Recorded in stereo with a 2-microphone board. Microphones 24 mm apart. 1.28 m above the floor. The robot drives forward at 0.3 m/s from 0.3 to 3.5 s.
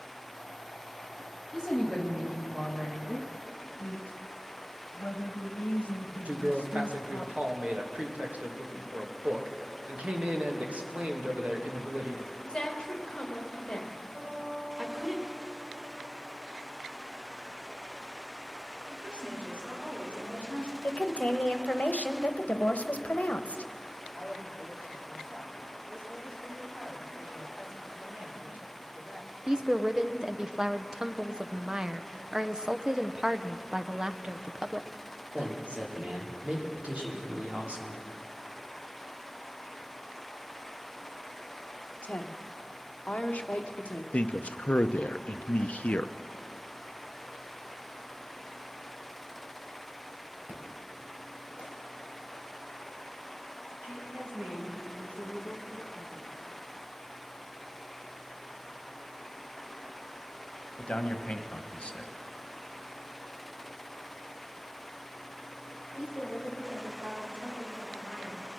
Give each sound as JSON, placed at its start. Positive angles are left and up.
{"t": 1.5, "sound": "a woman speaking", "side_deg": -15, "distance_m": 2.5}
{"t": 3.8, "sound": "a woman speaking", "side_deg": 65, "distance_m": 1.0}
{"t": 6.2, "sound": "a man speaking", "side_deg": -65, "distance_m": 1.7}
{"t": 12.5, "sound": "a woman speaking", "side_deg": 25, "distance_m": 2.0}
{"t": 14.2, "sound": "a guitar", "side_deg": -85, "distance_m": 6.5}
{"t": 18.9, "sound": "a woman speaking", "side_deg": -55, "distance_m": 4.5}
{"t": 20.8, "sound": "a woman speaking", "side_deg": 70, "distance_m": 1.0}
{"t": 24.1, "sound": "a woman speaking", "side_deg": -65, "distance_m": 4.0}
{"t": 29.5, "sound": "a woman speaking", "side_deg": -30, "distance_m": 0.7}
{"t": 35.3, "sound": "a man speaking", "side_deg": -60, "distance_m": 3.0}
{"t": 42.0, "sound": "a woman speaking", "side_deg": 50, "distance_m": 0.9}
{"t": 44.1, "sound": "a man speaking", "side_deg": 60, "distance_m": 0.5}
{"t": 50.5, "sound": "an explosion", "side_deg": -80, "distance_m": 3.5}
{"t": 53.8, "sound": "a woman speaking", "side_deg": -75, "distance_m": 2.5}
{"t": 60.8, "sound": "a man speaking", "side_deg": 45, "distance_m": 1.2}
{"t": 66.0, "sound": "a woman speaking", "side_deg": -90, "distance_m": 6.5}